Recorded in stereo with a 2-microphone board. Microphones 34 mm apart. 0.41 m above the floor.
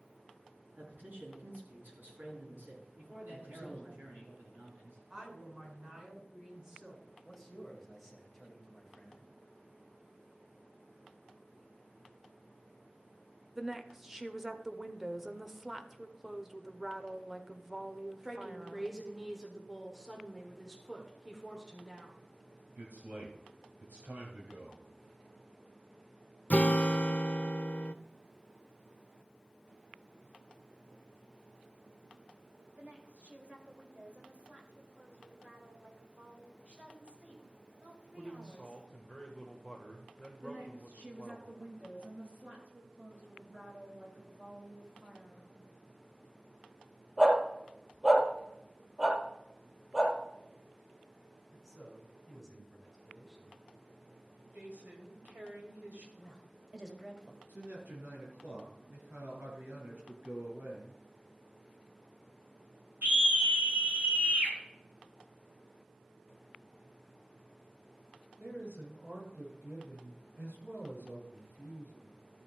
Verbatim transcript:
The petition in Speaks was framed in the city. Before that terrible journey over the mountains, I wore my Nile green silk. What's yours? I said, turning to my friend. The next, she was at the windows, and the slats were closed with a rattle like a volley of fire. Striking the raised knees of the bull suddenly with his foot, he forced him down. It's late. It's time to go. The next, she was at the windows, and the slats were closed with a rattle like a volley of fire. She doesn't sleep. Put in salt and very little butter. Then rub them with flour. She was at the windows, and the slats were closed with a rattle like a volley of fire. So, he was in for an expedition. Jason carrying his... Well, it isn't dreadful. Soon after nine o'clock, Mikhail Avianovich would go away. There is an art of giving as well as of receiving.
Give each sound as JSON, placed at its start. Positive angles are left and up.
{"t": 0.8, "sound": "a man speaking", "side_deg": -70, "distance_m": 4.5}
{"t": 3.0, "sound": "a man speaking", "side_deg": -80, "distance_m": 6.5}
{"t": 5.1, "sound": "a woman speaking", "side_deg": -20, "distance_m": 4.0}
{"t": 7.2, "sound": "a man speaking", "side_deg": 5, "distance_m": 2.5}
{"t": 13.6, "sound": "a woman speaking", "side_deg": -10, "distance_m": 1.0}
{"t": 18.2, "sound": "a woman speaking", "side_deg": -15, "distance_m": 1.4}
{"t": 22.8, "sound": "a man speaking", "side_deg": -65, "distance_m": 1.9}
{"t": 26.5, "sound": "a guitar", "side_deg": 45, "distance_m": 0.5}
{"t": 32.8, "sound": "a woman speaking", "side_deg": -45, "distance_m": 2.0}
{"t": 36.6, "sound": "a woman speaking", "side_deg": -50, "distance_m": 3.0}
{"t": 38.2, "sound": "a man speaking", "side_deg": 15, "distance_m": 1.6}
{"t": 40.4, "sound": "a woman speaking", "side_deg": -55, "distance_m": 6.5}
{"t": 47.2, "sound": "a dog barking", "side_deg": -25, "distance_m": 3.5}
{"t": 51.5, "sound": "a man speaking", "side_deg": -15, "distance_m": 3.5}
{"t": 54.5, "sound": "a woman speaking", "side_deg": -55, "distance_m": 2.0}
{"t": 56.2, "sound": "a woman speaking", "side_deg": -20, "distance_m": 1.7}
{"t": 57.5, "sound": "a man speaking", "side_deg": -65, "distance_m": 5.5}
{"t": 63.0, "sound": "a scream", "side_deg": -75, "distance_m": 4.5}
{"t": 68.4, "sound": "a man speaking", "side_deg": -75, "distance_m": 5.5}